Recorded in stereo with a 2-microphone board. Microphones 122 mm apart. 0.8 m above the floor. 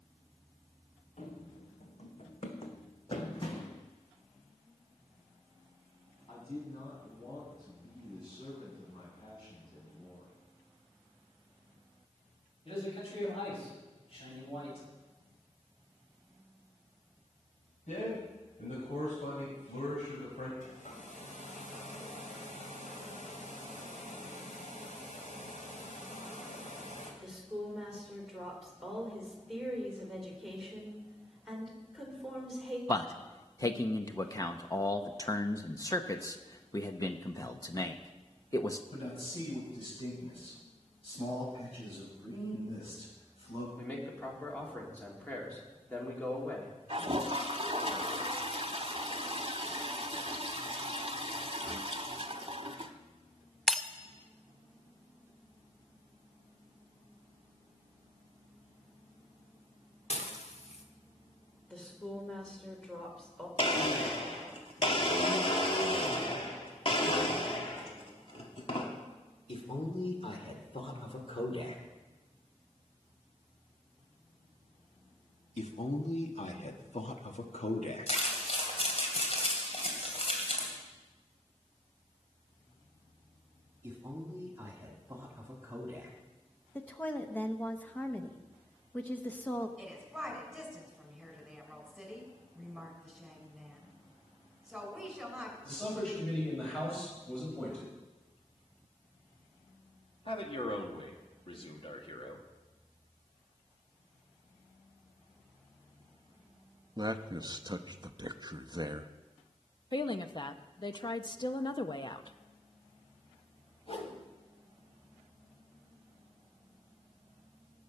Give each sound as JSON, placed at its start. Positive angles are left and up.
{"t": 1.2, "sound": "running footsteps", "side_deg": 70, "distance_m": 2.5}
{"t": 6.3, "sound": "a man speaking", "side_deg": 35, "distance_m": 6.5}
{"t": 12.7, "sound": "a man speaking", "side_deg": 50, "distance_m": 6.0}
{"t": 17.9, "sound": "a man speaking", "side_deg": 80, "distance_m": 3.5}
{"t": 20.6, "sound": "a hair dryer", "side_deg": 80, "distance_m": 2.0}
{"t": 27.2, "sound": "a woman speaking", "side_deg": -5, "distance_m": 3.0}
{"t": 32.9, "sound": "a man speaking", "side_deg": 30, "distance_m": 0.7}
{"t": 38.9, "sound": "a man speaking", "side_deg": 55, "distance_m": 6.0}
{"t": 43.8, "sound": "a man speaking", "side_deg": 15, "distance_m": 2.5}
{"t": 46.9, "sound": "a toilet flushing", "side_deg": -50, "distance_m": 0.9}
{"t": 53.7, "sound": "breaking glass", "side_deg": 5, "distance_m": 0.5}
{"t": 60.1, "sound": "dishes clattering", "side_deg": 60, "distance_m": 1.2}
{"t": 61.7, "sound": "a woman speaking", "side_deg": 10, "distance_m": 2.5}
{"t": 63.6, "sound": "a blender", "side_deg": 45, "distance_m": 1.5}
{"t": 69.5, "sound": "a man speaking", "side_deg": 50, "distance_m": 2.5}
{"t": 75.6, "sound": "a man speaking", "side_deg": 65, "distance_m": 1.2}
{"t": 78.1, "sound": "crumpling", "side_deg": 55, "distance_m": 2.5}
{"t": 83.8, "sound": "a man speaking", "side_deg": -20, "distance_m": 1.7}
{"t": 86.8, "sound": "a woman speaking", "side_deg": 15, "distance_m": 0.9}
{"t": 89.8, "sound": "a woman speaking", "side_deg": 0, "distance_m": 3.5}
{"t": 95.7, "sound": "a man speaking", "side_deg": 10, "distance_m": 4.5}
{"t": 100.3, "sound": "a man speaking", "side_deg": 45, "distance_m": 1.5}
{"t": 107.0, "sound": "a man speaking", "side_deg": -35, "distance_m": 0.6}
{"t": 109.9, "sound": "a woman speaking", "side_deg": 40, "distance_m": 0.6}
{"t": 113.9, "sound": "a whoosh", "side_deg": 50, "distance_m": 1.2}